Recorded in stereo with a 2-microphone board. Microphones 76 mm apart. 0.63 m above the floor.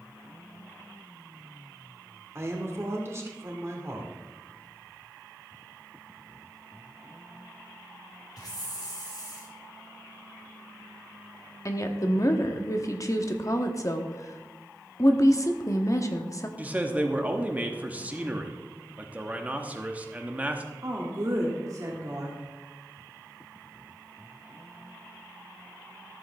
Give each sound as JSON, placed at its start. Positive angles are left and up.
{"t": 2.4, "sound": "a woman speaking", "side_deg": -35, "distance_m": 1.6}
{"t": 8.4, "sound": "a hiss", "side_deg": 55, "distance_m": 1.4}
{"t": 11.7, "sound": "a woman speaking", "side_deg": 45, "distance_m": 0.9}
{"t": 16.6, "sound": "a man speaking", "side_deg": -20, "distance_m": 0.9}
{"t": 20.8, "sound": "a woman speaking", "side_deg": -45, "distance_m": 1.6}